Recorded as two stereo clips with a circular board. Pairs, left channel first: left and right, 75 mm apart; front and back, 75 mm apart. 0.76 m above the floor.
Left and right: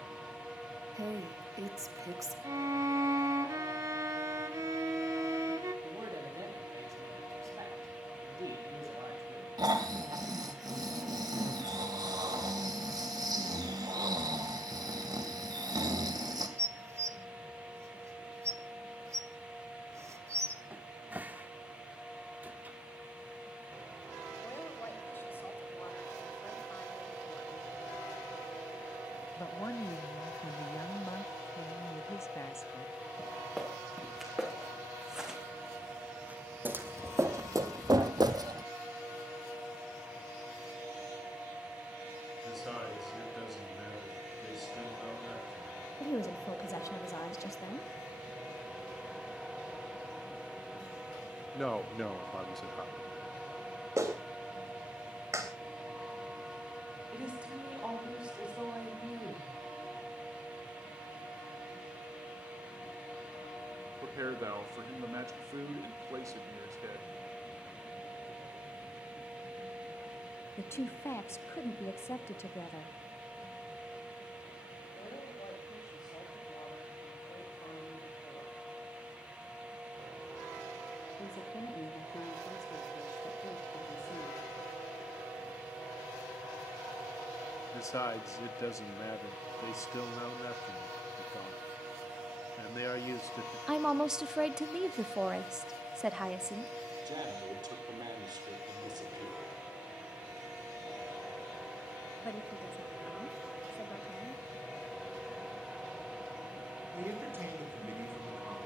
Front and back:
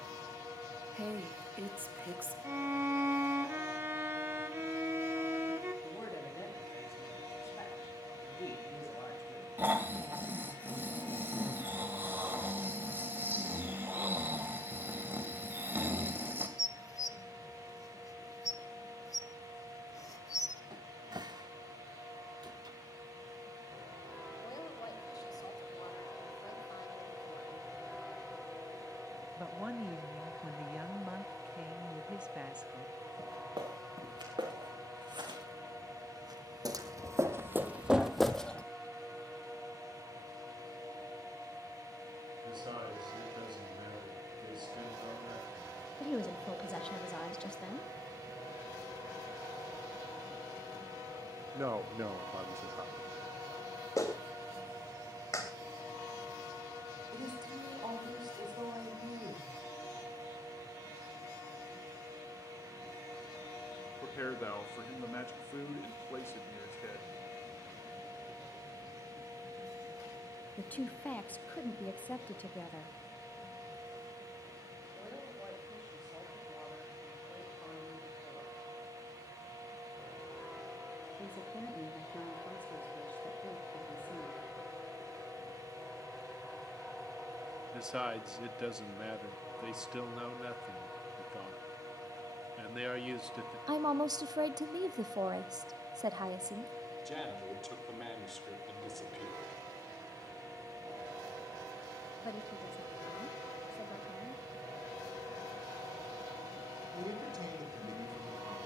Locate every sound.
0.9 s a woman speaking: 120° right, 1.8 m
2.4 s a violin: 125° right, 2.5 m
5.8 s a man speaking: 50° right, 4 m
9.6 s snoring: 120° right, 2.5 m
16.6 s dishes clattering: 40° right, 1.1 m
20.7 s a cupboard door: 160° right, 0.9 m
24.4 s a woman speaking: 30° left, 4 m
29.4 s a woman speaking: 110° left, 0.6 m
33.2 s footsteps: 175° left, 4.5 m; by 38.6 s 75° right, 1.6 m
42.4 s a man speaking: straight behind, 7.5 m
46.0 s a woman speaking: 75° left, 1.5 m
51.5 s a man speaking: 170° left, 0.5 m
54.0 s a clap: 45° right, 3.5 m
57.1 s a woman speaking: 165° right, 5 m
64.0 s a man speaking: 55° right, 2 m
70.6 s a woman speaking: 60° left, 1.1 m
75.0 s a woman speaking: 90° left, 3.5 m
81.2 s a woman speaking: 65° left, 1.9 m
87.7 s a man speaking: 100° left, 1.1 m
93.7 s a woman speaking: 170° right, 0.7 m
97.0 s a man speaking: 85° right, 3 m
102.2 s a woman speaking: 35° left, 1.8 m
106.9 s a man speaking: 150° right, 5 m